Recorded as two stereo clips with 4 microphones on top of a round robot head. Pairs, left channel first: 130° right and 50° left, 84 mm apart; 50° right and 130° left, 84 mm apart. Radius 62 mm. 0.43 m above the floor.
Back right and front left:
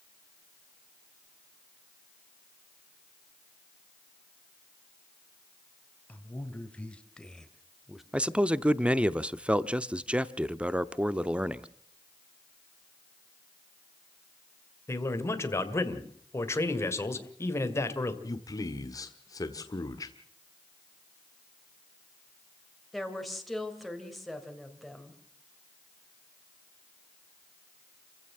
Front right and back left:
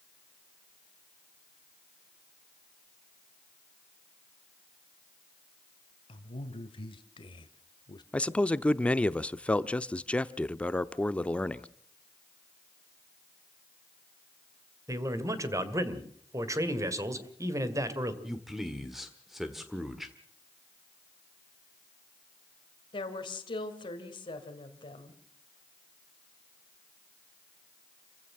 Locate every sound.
6.1 s a man speaking: 60° right, 2.5 m; by 8.0 s 35° right, 1.2 m
8.1 s a man speaking: straight ahead, 0.7 m
14.9 s a man speaking: 175° left, 2 m
18.2 s a man speaking: 145° right, 1.5 m
22.9 s a woman speaking: 40° right, 2.5 m